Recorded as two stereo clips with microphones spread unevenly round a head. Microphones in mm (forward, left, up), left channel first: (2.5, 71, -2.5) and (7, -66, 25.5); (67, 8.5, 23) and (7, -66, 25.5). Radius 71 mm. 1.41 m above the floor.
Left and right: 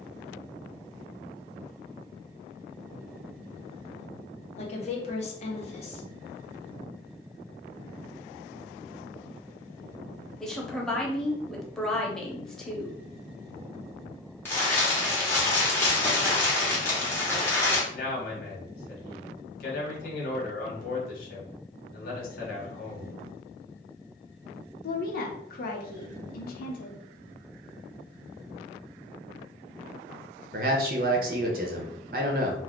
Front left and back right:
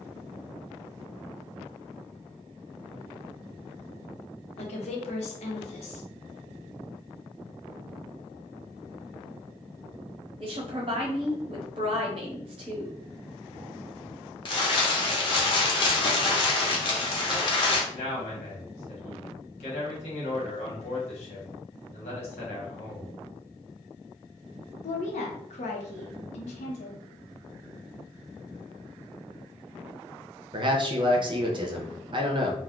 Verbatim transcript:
like a vaporous amethyst. They shall provide me with bride maidens too. Now, my men, said he, get everything in order on board the ship, and let us set out home. Florina, cried he, enchanted. Perhaps she lacks egotism. I don't know.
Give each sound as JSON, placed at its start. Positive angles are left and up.
{"t": 4.6, "sound": "a woman speaking", "azimuth_deg": 50, "distance_m": 1.0}
{"t": 10.4, "sound": "a woman speaking", "azimuth_deg": 180, "distance_m": 0.8}
{"t": 14.4, "sound": "crumpling", "azimuth_deg": 20, "distance_m": 1.1}
{"t": 17.9, "sound": "a man speaking", "azimuth_deg": 70, "distance_m": 1.2}
{"t": 24.8, "sound": "a woman speaking", "azimuth_deg": 65, "distance_m": 0.8}
{"t": 30.5, "sound": "a man speaking", "azimuth_deg": -95, "distance_m": 0.7}